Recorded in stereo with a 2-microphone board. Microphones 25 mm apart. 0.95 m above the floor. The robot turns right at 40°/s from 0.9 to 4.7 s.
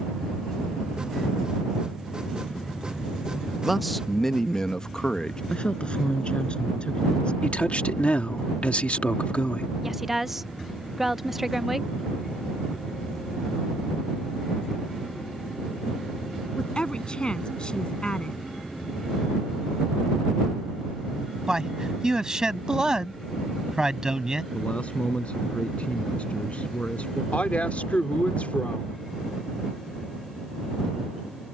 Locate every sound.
3.6 s a man speaking: 10° right; by 5.4 s 30° left
5.5 s a woman speaking: 50° left (ahead or behind)
7.4 s a man speaking: 65° left (ahead or behind)
9.8 s a woman speaking: 10° right (ahead or behind)
16.6 s a woman speaking: 45° left (ahead or behind)
21.5 s a man speaking: 25° right (ahead or behind)
24.5 s a man speaking: 65° left (ahead or behind)
27.3 s a woman speaking: 80° left